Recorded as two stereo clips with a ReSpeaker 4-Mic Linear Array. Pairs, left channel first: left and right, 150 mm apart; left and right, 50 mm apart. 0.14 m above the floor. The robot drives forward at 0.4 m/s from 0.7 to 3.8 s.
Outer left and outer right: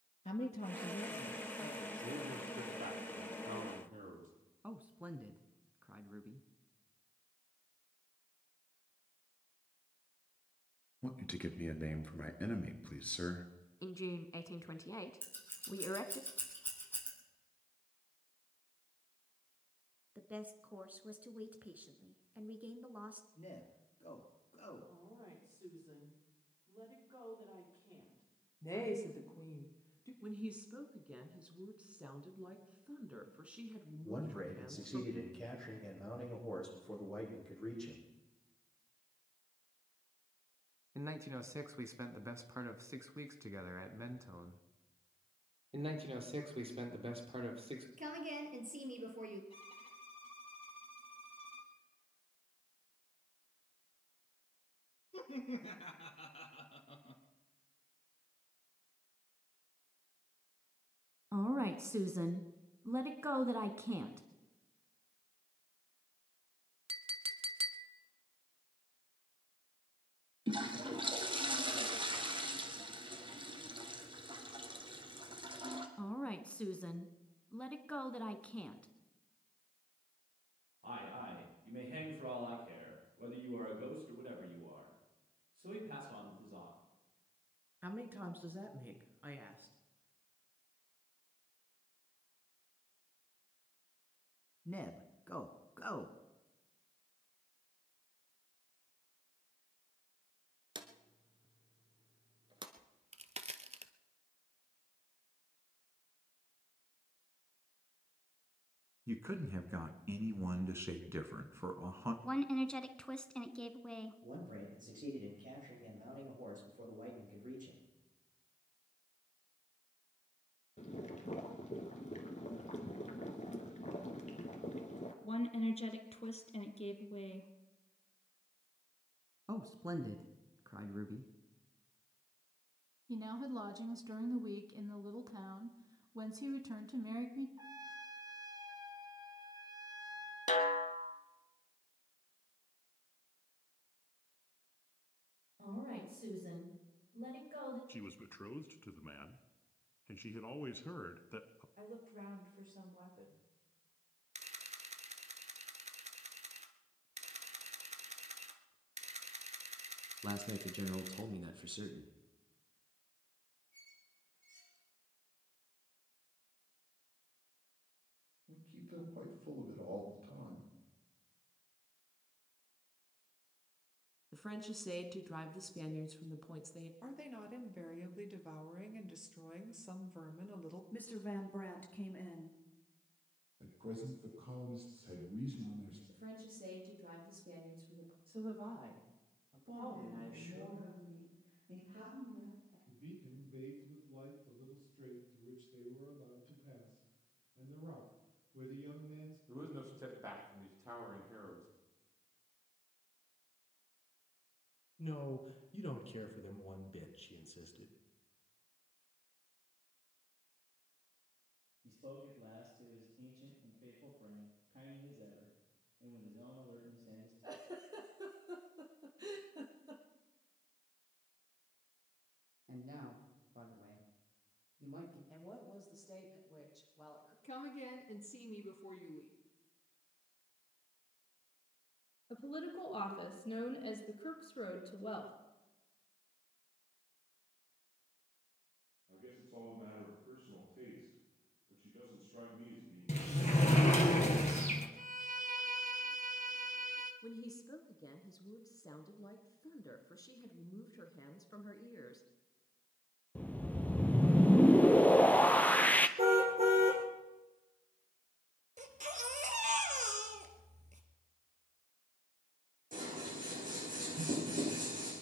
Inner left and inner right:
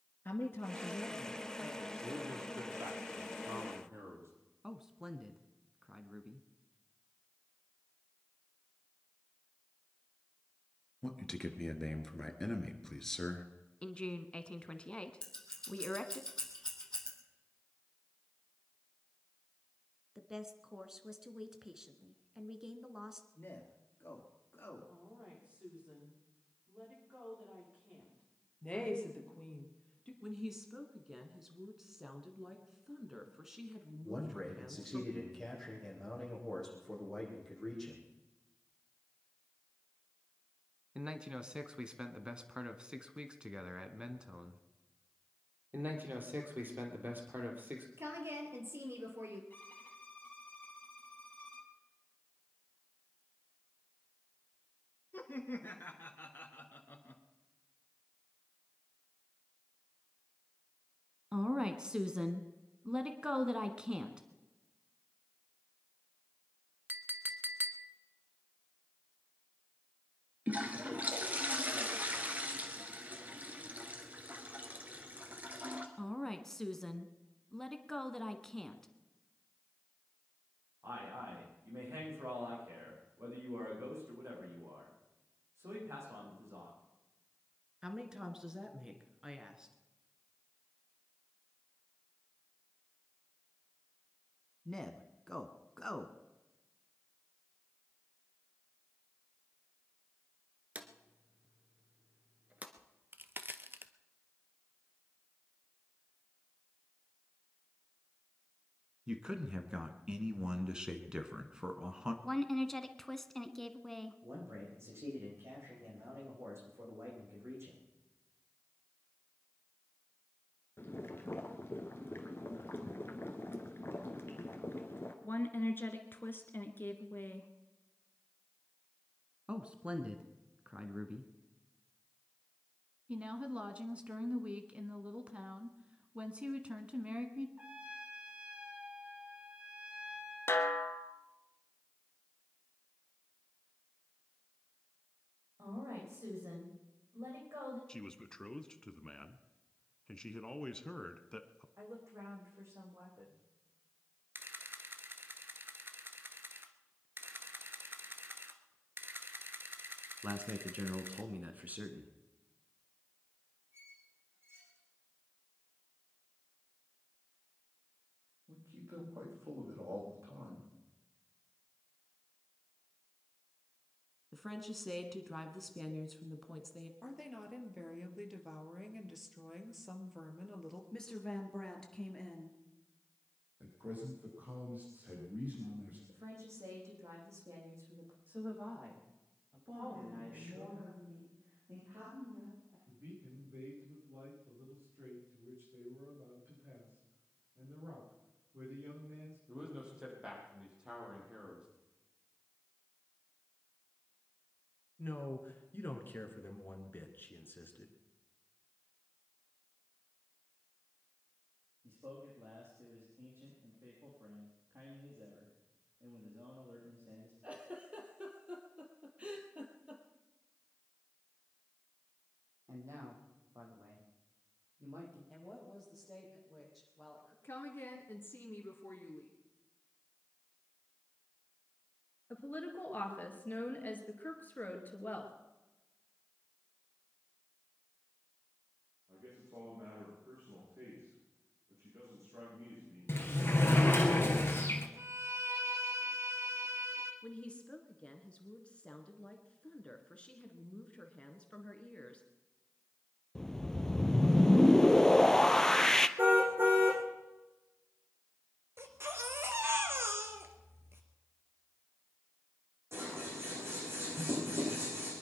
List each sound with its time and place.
0.2 s a woman speaking: 50° left (ahead or behind), 1.6 m; by 2.1 s 40° left (ahead or behind), 1.8 m
2.0 s a man speaking: 70° right (ahead or behind), 5 m; by 4.3 s 65° right (ahead or behind), 5 m
4.6 s a man speaking: 10° right (ahead or behind), 1.2 m
11.0 s a man speaking: 10° left (ahead or behind), 1.8 m
13.8 s a woman speaking: 20° left (ahead or behind), 1.1 m
15.2 s scissors: 15° left (ahead or behind), 3.5 m
20.1 s a woman speaking: 10° right (ahead or behind), 1.5 m
23.4 s a man speaking: 50° left (ahead or behind), 3 m
24.9 s a woman speaking: 25° right (ahead or behind), 9 m
28.6 s a woman speaking: 20° left (ahead or behind), 3 m
30.2 s a woman speaking: 10° right (ahead or behind), 1.7 m
34.0 s a man speaking: 5° left (ahead or behind), 5.5 m
41.0 s a man speaking: 20° right (ahead or behind), 1.2 m
45.7 s a man speaking: 40° right (ahead or behind), 3 m
48.0 s a woman speaking: 60° right (ahead or behind), 3.5 m
49.5 s a violin: 40° left (ahead or behind), 3.5 m
55.1 s laughter: 40° left (ahead or behind), 2.0 m
61.3 s a woman speaking: 20° right (ahead or behind), 1.0 m
66.9 s a clink: 40° right (ahead or behind), 0.9 m
70.5 s a toilet flushing: 35° right (ahead or behind), 1.5 m
76.0 s a woman speaking: 10° left (ahead or behind), 1.2 m
80.8 s a man speaking: 70° right (ahead or behind), 8.5 m
87.8 s a woman speaking: 15° right (ahead or behind), 1.9 m
94.7 s a man speaking: 10° left (ahead or behind), 1.0 m
100.8 s a drawer: 30° right (ahead or behind), 1.2 m
102.8 s a crack: 45° right (ahead or behind), 0.8 m
109.1 s a man speaking: 15° right (ahead or behind), 1.5 m
112.2 s a woman speaking: 5° left (ahead or behind), 1.1 m
114.2 s a man speaking: 60° right (ahead or behind), 8 m
120.8 s boiling: 50° left (ahead or behind), 1.7 m
125.2 s a woman speaking: 45° left (ahead or behind), 1.7 m
129.5 s a man speaking: 25° right (ahead or behind), 1.4 m
133.1 s a woman speaking: 25° right (ahead or behind), 1.4 m
137.6 s a trumpet: 25° right (ahead or behind), 1.6 m
140.5 s a snare drum: 55° left (ahead or behind), 1.0 m
145.6 s a woman speaking: 75° right (ahead or behind), 8.5 m
147.9 s a man speaking: 15° left (ahead or behind), 1.0 m
151.8 s a woman speaking: 65° right (ahead or behind), 6.5 m
154.3 s a camera shutter: 50° right (ahead or behind), 1.0 m
160.2 s a man speaking: 35° right (ahead or behind), 1.3 m
163.7 s a squeak: 55° right (ahead or behind), 5 m
168.5 s a man speaking: 80° right, 7.5 m
174.3 s a woman speaking: centre (ahead or behind), 1.6 m
177.0 s a woman speaking: 5° right (ahead or behind), 2.5 m
180.9 s a woman speaking: 10° left (ahead or behind), 2.5 m
183.6 s a man speaking: 40° right (ahead or behind), 5.5 m
186.1 s a woman speaking: 75° right (ahead or behind), 6.5 m
188.3 s a woman speaking: 35° right (ahead or behind), 8.5 m
189.7 s a woman speaking: 65° right (ahead or behind), 9 m
192.9 s a man speaking: 60° right (ahead or behind), 8.5 m
199.5 s a man speaking: 20° right (ahead or behind), 5 m
205.0 s a man speaking: 45° left (ahead or behind), 2 m
211.8 s a man speaking: 70° right (ahead or behind), 5 m
217.4 s a giggle: 25° right (ahead or behind), 2.5 m
222.7 s a man speaking: 70° right (ahead or behind), 5 m
225.3 s a woman speaking: centre (ahead or behind), 6.5 m
227.4 s a woman speaking: 50° left (ahead or behind), 2 m
232.3 s a woman speaking: 35° left (ahead or behind), 2.5 m
239.1 s a man speaking: 80° right, 9 m
243.1 s a sliding door: 50° left (ahead or behind), 2.5 m
245.0 s a violin: 65° right (ahead or behind), 1.3 m
247.2 s a woman speaking: 25° left (ahead or behind), 2 m
253.3 s a whoosh: 10° left (ahead or behind), 0.7 m
256.2 s a car horn: 45° right (ahead or behind), 3 m
258.8 s a baby crying: 55° right (ahead or behind), 1.6 m
262.9 s scissors: 60° right (ahead or behind), 7.5 m